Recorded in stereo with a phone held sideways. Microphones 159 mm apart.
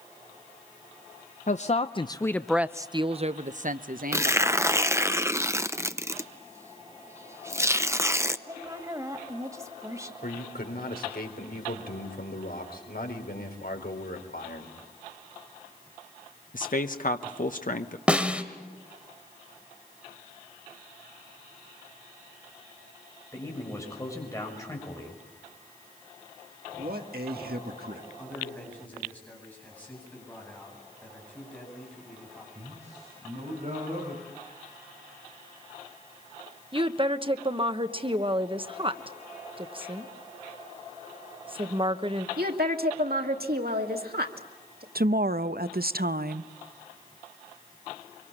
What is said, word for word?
How soft and sweet a breath steals over the senses and the For you could not escape an evil doom from the rocks, not even if Argo were of iron. His face caught the full strength of The evening was closing down tranquilly. What a hypocrite. Other inventions and discoveries have since been brought out that are too deadly to even talk about. No doubt of it. You'd better take Mama her tea while it is hot, Dixon, said Margaret. And you had better take Mama her tea while it is hot. Tomorrow at this time.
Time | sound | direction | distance
1.5 | a woman speaking | 50° left (ahead or behind) | 0.7 m
4.1 | tearing paper | 15° right (ahead or behind) | 0.7 m
8.5 | a woman speaking | 20° right (ahead or behind) | 1.9 m
10.2 | a man speaking | 75° left (ahead or behind) | 4 m
16.5 | a man speaking | 60° left (ahead or behind) | 1.0 m
18.1 | a snare drum | 5° right (ahead or behind) | 1.8 m
23.3 | a man speaking | 20° left (ahead or behind) | 6.5 m
26.8 | a man speaking | 75° right (ahead or behind) | 1.8 m
28.2 | a man speaking | 10° left (ahead or behind) | 9 m
32.5 | a man speaking | 50° right (ahead or behind) | 5.5 m
36.7 | a woman speaking | 35° right (ahead or behind) | 1.1 m
42.4 | a woman speaking | 75° right (ahead or behind) | 2.5 m
45.0 | a woman speaking | 70° right (ahead or behind) | 0.7 m